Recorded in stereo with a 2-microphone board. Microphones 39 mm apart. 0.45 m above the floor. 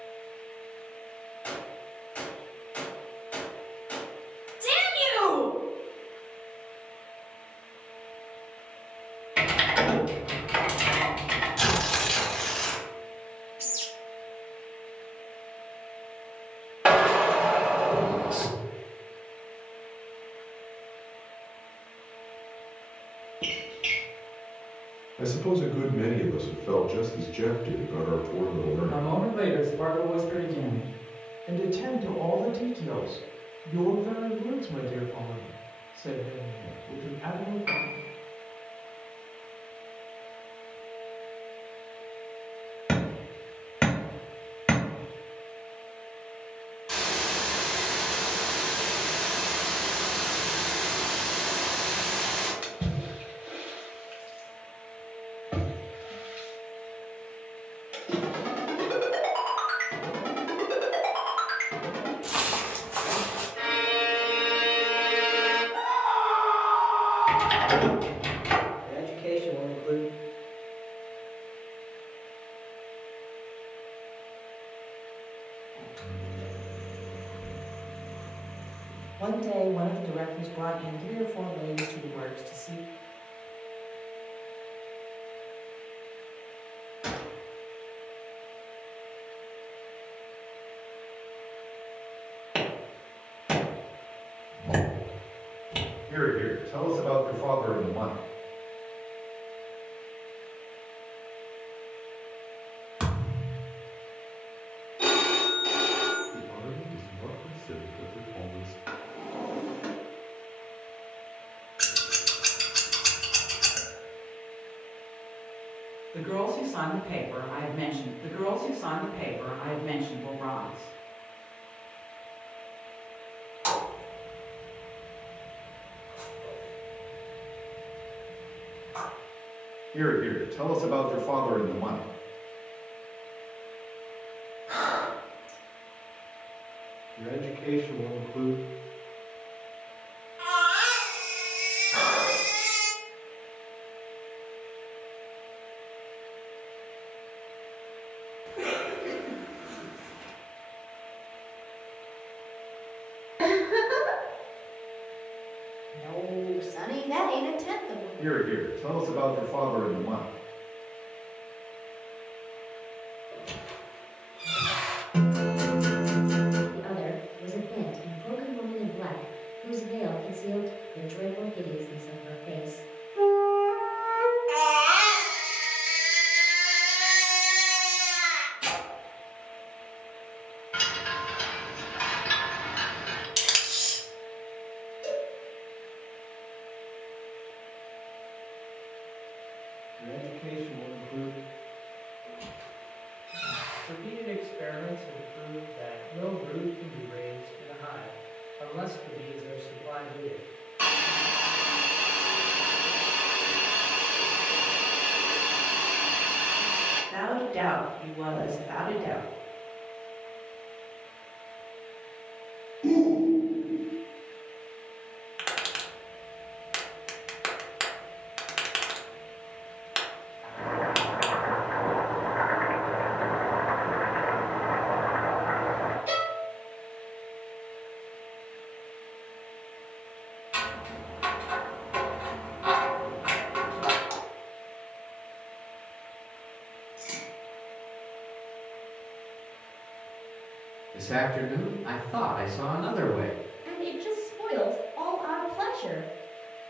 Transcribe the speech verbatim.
I suppose a good many of us have felt just as Jeff did about our poor little Ernie. A moment later, Sparta whispered again, "And attend to all the details." "Your very words, my dear father," said Henrietta, with an admirable bow. Education will include One day, one of the directors brought in three or four ladies to the works to see Here, here, tell us about your father and the money. The Army does not consider that their always The girls who signed the paper I have mentioned, the girls who signed the paper I have mentioned will rise. Here, here, tell us about your father and the money. Your education will include No, Sonny, that ain't a tenth of what... Here, here, tell us about your father and the money. The other was a bent and broken woman in black, whose veil concealed the dreadful hideousness of her face. Your education will include Repeated experiments have proved that no brood can be raised in a hive unless the bees are supplied with it. Without a doubt, he was, without a doubt. This afternoon, I thought I saw another way. And it just spoils all our pleasure.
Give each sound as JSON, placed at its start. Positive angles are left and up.
{"t": 1.4, "sound": "a gunshot", "side_deg": 35, "distance_m": 0.9}
{"t": 4.6, "sound": "a shout", "side_deg": -50, "distance_m": 1.8}
{"t": 9.4, "sound": "typing on a keyboard", "side_deg": -35, "distance_m": 0.9}
{"t": 11.6, "sound": "tearing paper", "side_deg": 10, "distance_m": 0.5}
{"t": 13.6, "sound": "a bird", "side_deg": -85, "distance_m": 1.2}
{"t": 16.9, "sound": "a drill", "side_deg": -30, "distance_m": 1.0}
{"t": 23.4, "sound": "a squeak", "side_deg": -25, "distance_m": 0.6}
{"t": 25.2, "sound": "a man speaking", "side_deg": 20, "distance_m": 1.2}
{"t": 28.9, "sound": "a man speaking", "side_deg": 10, "distance_m": 1.3}
{"t": 31.5, "sound": "a woman speaking", "side_deg": -45, "distance_m": 1.0}
{"t": 37.7, "sound": "a piano", "side_deg": -50, "distance_m": 1.4}
{"t": 42.9, "sound": "hammering", "side_deg": 20, "distance_m": 0.6}
{"t": 46.9, "sound": "a hiss", "side_deg": 0, "distance_m": 1.7}
{"t": 52.6, "sound": "a splash", "side_deg": -40, "distance_m": 1.1}
{"t": 58.1, "sound": "a ringtone", "side_deg": -70, "distance_m": 1.7}
{"t": 62.2, "sound": "footsteps", "side_deg": -10, "distance_m": 0.6}
{"t": 63.6, "sound": "a violin", "side_deg": -30, "distance_m": 1.4}
{"t": 65.7, "sound": "a scream", "side_deg": -35, "distance_m": 1.0}
{"t": 67.3, "sound": "typing on a keyboard", "side_deg": 30, "distance_m": 1.1}
{"t": 68.8, "sound": "a man speaking", "side_deg": -25, "distance_m": 1.1}
{"t": 75.8, "sound": "a microwave", "side_deg": 0, "distance_m": 1.0}
{"t": 79.2, "sound": "a woman speaking", "side_deg": -35, "distance_m": 1.6}
{"t": 81.8, "sound": "a finger snap", "side_deg": 0, "distance_m": 0.8}
{"t": 87.0, "sound": "a gunshot", "side_deg": -20, "distance_m": 1.0}
{"t": 92.5, "sound": "a clap", "side_deg": -25, "distance_m": 0.9}
{"t": 96.1, "sound": "a man speaking", "side_deg": -45, "distance_m": 1.5}
{"t": 103.0, "sound": "a thud", "side_deg": -25, "distance_m": 0.8}
{"t": 105.0, "sound": "a phone ringing", "side_deg": 30, "distance_m": 0.8}
{"t": 106.3, "sound": "a man speaking", "side_deg": 20, "distance_m": 0.8}
{"t": 108.9, "sound": "a drawer", "side_deg": -55, "distance_m": 1.3}
{"t": 111.8, "sound": "scissors", "side_deg": -5, "distance_m": 0.9}
{"t": 116.1, "sound": "a woman speaking", "side_deg": -50, "distance_m": 1.3}
{"t": 118.2, "sound": "a woman speaking", "side_deg": -60, "distance_m": 1.5}
{"t": 123.6, "sound": "a splash", "side_deg": -60, "distance_m": 1.6}
{"t": 129.9, "sound": "a man speaking", "side_deg": -20, "distance_m": 0.8}
{"t": 134.7, "sound": "breathing", "side_deg": -75, "distance_m": 1.9}
{"t": 137.2, "sound": "a man speaking", "side_deg": -50, "distance_m": 1.9}
{"t": 140.4, "sound": "a baby crying", "side_deg": -60, "distance_m": 1.3}
{"t": 141.9, "sound": "breathing", "side_deg": -10, "distance_m": 1.0}
{"t": 148.5, "sound": "a cough", "side_deg": -20, "distance_m": 0.8}
{"t": 153.4, "sound": "a giggle", "side_deg": -45, "distance_m": 1.6}
{"t": 155.9, "sound": "a woman speaking", "side_deg": -5, "distance_m": 1.1}
{"t": 158.2, "sound": "a man speaking", "side_deg": -30, "distance_m": 0.8}
{"t": 163.3, "sound": "a squeak", "side_deg": -5, "distance_m": 1.1}
{"t": 165.1, "sound": "a guitar", "side_deg": -30, "distance_m": 1.0}
{"t": 166.7, "sound": "a woman speaking", "side_deg": 25, "distance_m": 1.1}
{"t": 173.2, "sound": "a flute", "side_deg": -60, "distance_m": 1.9}
{"t": 174.5, "sound": "a baby crying", "side_deg": -65, "distance_m": 1.0}
{"t": 178.6, "sound": "tearing paper", "side_deg": -30, "distance_m": 0.8}
{"t": 180.7, "sound": "a chime", "side_deg": 35, "distance_m": 0.8}
{"t": 183.4, "sound": "tape being pulled", "side_deg": -10, "distance_m": 0.9}
{"t": 185.0, "sound": "a cowbell", "side_deg": -45, "distance_m": 1.8}
{"t": 190.0, "sound": "a man speaking", "side_deg": -25, "distance_m": 0.8}
{"t": 192.2, "sound": "a squeak", "side_deg": -75, "distance_m": 1.1}
{"t": 193.9, "sound": "a man speaking", "side_deg": -45, "distance_m": 1.9}
{"t": 200.8, "sound": "a hiss", "side_deg": -65, "distance_m": 0.9}
{"t": 207.1, "sound": "a woman speaking", "side_deg": -40, "distance_m": 1.2}
{"t": 212.8, "sound": "a shout", "side_deg": 20, "distance_m": 0.9}
{"t": 215.4, "sound": "tapping", "side_deg": -15, "distance_m": 0.5}
{"t": 220.4, "sound": "boiling", "side_deg": -25, "distance_m": 1.3}
{"t": 226.1, "sound": "a violin", "side_deg": -60, "distance_m": 0.7}
{"t": 230.5, "sound": "scissors", "side_deg": -45, "distance_m": 1.5}
{"t": 234.1, "sound": "a splash", "side_deg": -80, "distance_m": 0.8}
{"t": 237.0, "sound": "a crack", "side_deg": -55, "distance_m": 1.4}
{"t": 240.9, "sound": "a man speaking", "side_deg": -20, "distance_m": 0.7}
{"t": 243.7, "sound": "a woman speaking", "side_deg": -30, "distance_m": 0.8}